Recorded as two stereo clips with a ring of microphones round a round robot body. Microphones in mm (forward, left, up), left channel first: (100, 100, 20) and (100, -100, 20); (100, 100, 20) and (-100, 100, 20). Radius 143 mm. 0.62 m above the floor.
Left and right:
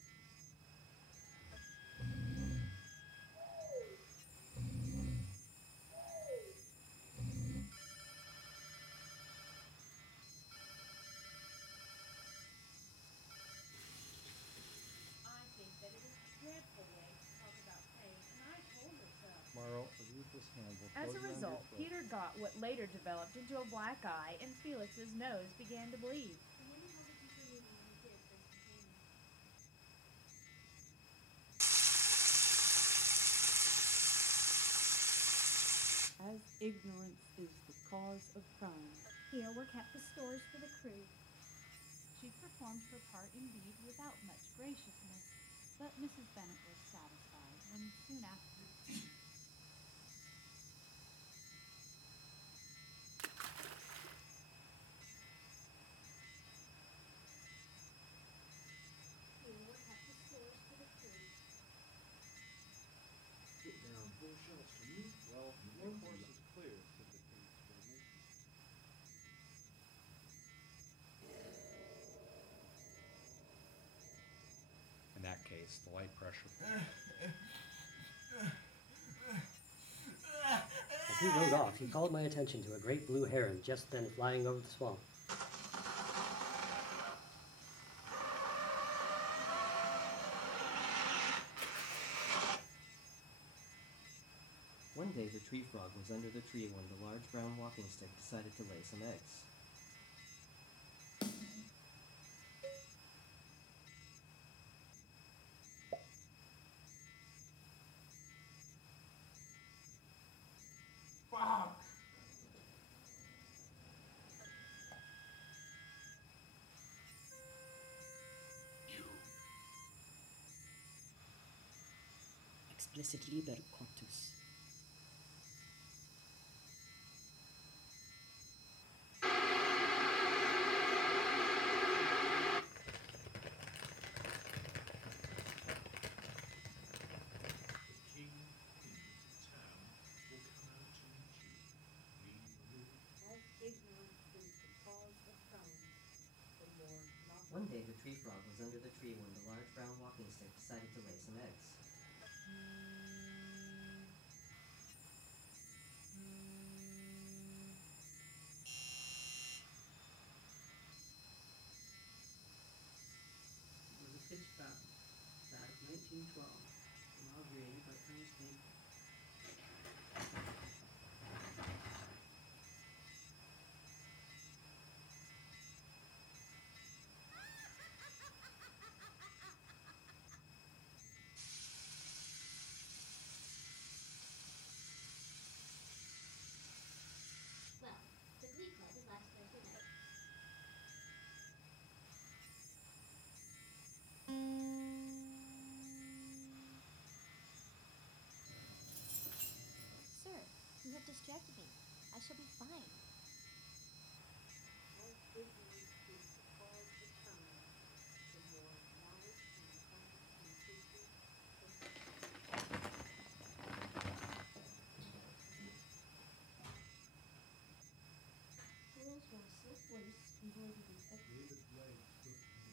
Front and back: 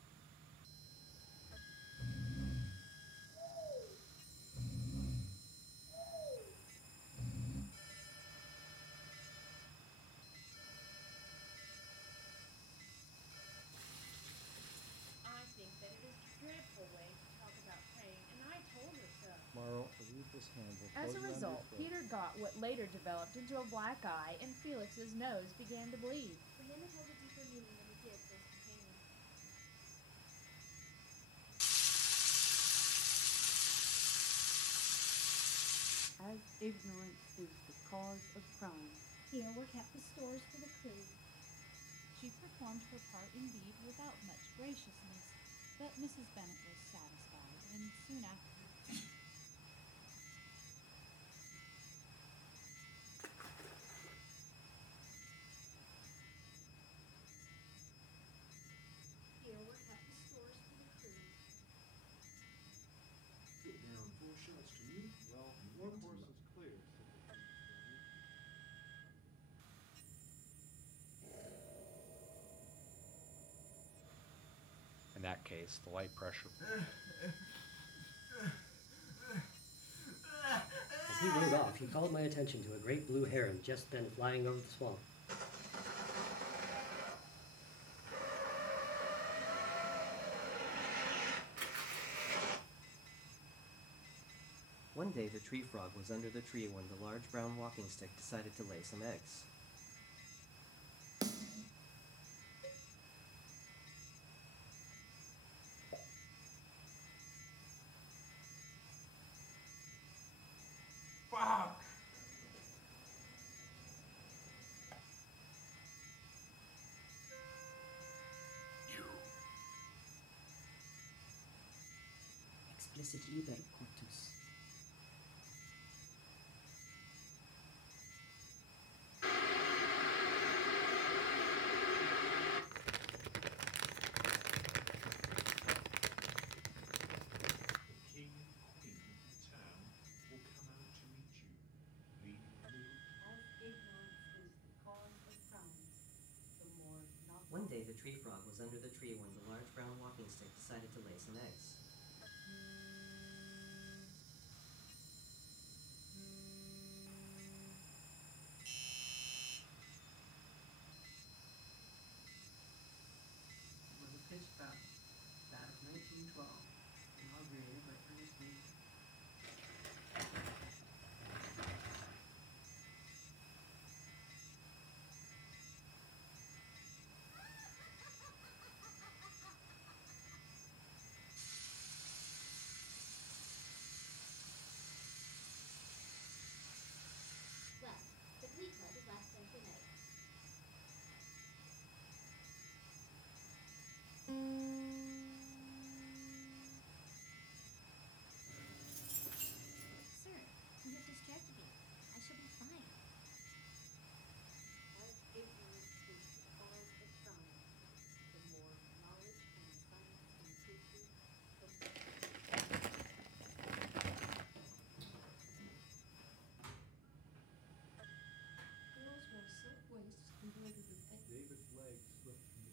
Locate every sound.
1.4 s snoring: 45° right, 2.0 m
7.7 s a ringtone: 75° right, 3.5 m
13.7 s boiling: 155° right, 6 m
15.2 s a woman speaking: 140° left, 1.4 m
19.5 s a man speaking: 165° right, 0.5 m
20.9 s a woman speaking: 150° right, 0.6 m
26.6 s a woman speaking: 130° left, 1.3 m
31.6 s frying: 10° right, 0.9 m
36.2 s a woman speaking: 80° right, 0.6 m
39.3 s a woman speaking: 20° right, 1.0 m
42.1 s a woman speaking: 170° right, 0.6 m
48.6 s a sneeze: 120° right, 7 m
53.2 s a splash: 80° right, 0.5 m
59.4 s a woman speaking: 165° right, 5.5 m
63.6 s a man speaking: 170° left, 5 m
65.3 s a man speaking: 50° right, 1.4 m
71.2 s an explosion: 55° right, 2.5 m
75.2 s a man speaking: 95° left, 0.7 m
76.6 s crying: 30° right, 1.9 m
81.1 s a man speaking: 25° left, 1.3 m
85.3 s sawing: 115° right, 0.7 m
91.6 s a splash: 160° right, 6 m
95.0 s a man speaking: 90° left, 0.9 m
101.2 s a snare drum: 130° left, 0.6 m
102.6 s a cowbell: 45° right, 1.7 m
105.9 s a pop: 50° right, 0.6 m
111.3 s a shout: 85° left, 0.6 m
117.3 s a flute: 125° right, 6.5 m
118.9 s whispering: 75° left, 0.6 m
122.7 s a woman speaking: 40° right, 1.1 m
129.2 s boiling: 5° left, 1.8 m
132.7 s crumpling: 150° left, 0.5 m
137.9 s a man speaking: 120° right, 3 m
143.2 s a woman speaking: 145° right, 7.5 m
147.5 s a man speaking: 175° left, 3 m
152.4 s a phone buzzing: 125° right, 6.5 m
158.7 s a doorbell: 150° right, 3.5 m
163.9 s a man speaking: 150° right, 6 m
169.4 s crumpling: 155° left, 3.5 m
177.3 s laughter: 75° right, 1.7 m
181.4 s frying: 140° right, 8.5 m
187.8 s a woman speaking: 115° right, 5.5 m
194.3 s a guitar: 120° right, 0.7 m
198.5 s keys jangling: 135° right, 3 m
200.1 s a woman speaking: 25° right, 1.1 m
204.9 s a woman speaking: 165° left, 4.5 m
211.8 s crumpling: 175° left, 0.6 m
214.6 s footsteps: 170° right, 1.0 m; by 218.8 s 155° right, 5 m
218.9 s a woman speaking: straight behind, 3.5 m
221.3 s a man speaking: 150° right, 7 m